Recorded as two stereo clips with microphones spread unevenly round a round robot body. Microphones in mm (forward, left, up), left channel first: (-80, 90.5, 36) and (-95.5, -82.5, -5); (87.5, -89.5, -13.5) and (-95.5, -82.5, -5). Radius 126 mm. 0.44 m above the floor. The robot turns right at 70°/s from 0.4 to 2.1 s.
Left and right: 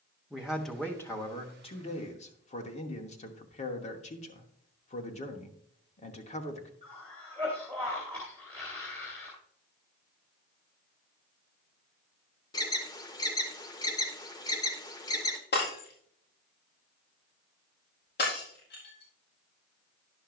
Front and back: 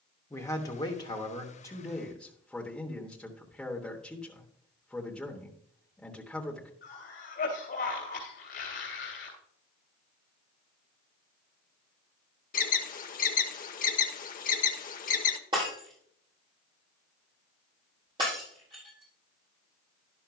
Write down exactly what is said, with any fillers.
We had to wait, however, two days for the Indians to prepare their chicha for the journey and to cover the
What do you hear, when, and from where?
0.3 s a man speaking: 50° right, 1.2 m; by 6.7 s 70° left, 1.2 m
6.8 s a cough: 10° right, 2.5 m
12.5 s an alarm: 5° left, 0.8 m
15.5 s breaking glass: 105° left, 4.5 m